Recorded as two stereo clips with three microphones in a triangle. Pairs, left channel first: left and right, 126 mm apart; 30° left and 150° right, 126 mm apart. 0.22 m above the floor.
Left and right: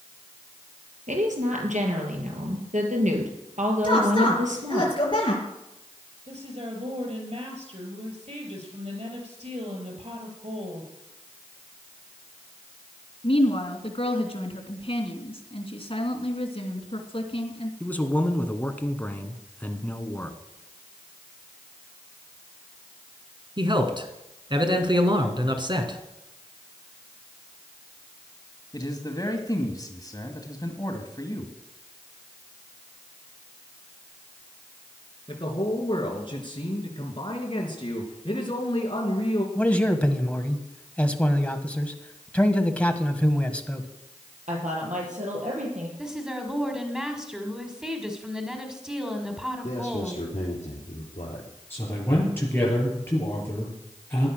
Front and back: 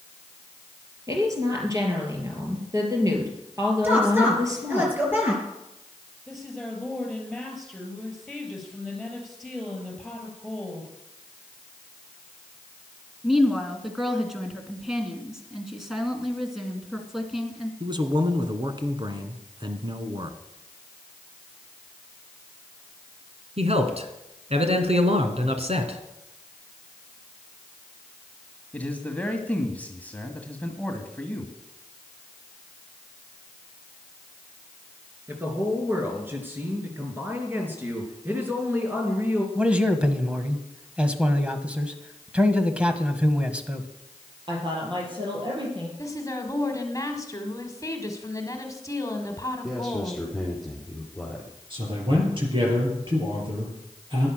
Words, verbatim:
It is not generally known that the newt, although Stop, one of the stop, and let's small, go back. This is our Lord and Master who has saved us from the net of steel and the pot of gold. Meanwhile, the girl had joined her companions, and she silently resumed her flicking and... She was a woman with a working brain and no work. He helped, evidently alarmed and upset. It is the very thing, you see, sir, that has been ordered for you. If the whole world should seem to combine against you, it is only unreal. What is your opinion, Morgan? Asked one of the officers, turning to the captain of whom we have spoken. I thought it might settle everything. This is our Lord and Master who has saved us from the net of steel and the pot of yes, gold. Yes, Mister Pennington, he replied. So they went together to Arthur and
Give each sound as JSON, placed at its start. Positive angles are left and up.
{"t": 1.1, "sound": "a woman speaking", "azimuth_deg": -85, "distance_m": 4.0}
{"t": 3.8, "sound": "a woman speaking", "azimuth_deg": 135, "distance_m": 4.0}
{"t": 6.3, "sound": "a woman speaking", "azimuth_deg": -60, "distance_m": 5.5}
{"t": 13.2, "sound": "a woman speaking", "azimuth_deg": 125, "distance_m": 3.0}
{"t": 17.8, "sound": "a man speaking", "azimuth_deg": 165, "distance_m": 1.8}
{"t": 23.6, "sound": "a man speaking", "azimuth_deg": -135, "distance_m": 2.5}
{"t": 28.7, "sound": "a man speaking", "azimuth_deg": 95, "distance_m": 1.7}
{"t": 35.3, "sound": "a man speaking", "azimuth_deg": 135, "distance_m": 3.5}
{"t": 39.5, "sound": "a man speaking", "azimuth_deg": 150, "distance_m": 1.5}
{"t": 44.5, "sound": "a woman speaking", "azimuth_deg": -100, "distance_m": 7.0}
{"t": 46.0, "sound": "a woman speaking", "azimuth_deg": -10, "distance_m": 1.8}
{"t": 49.6, "sound": "a man speaking", "azimuth_deg": 120, "distance_m": 4.5}
{"t": 51.7, "sound": "a man speaking", "azimuth_deg": 160, "distance_m": 5.5}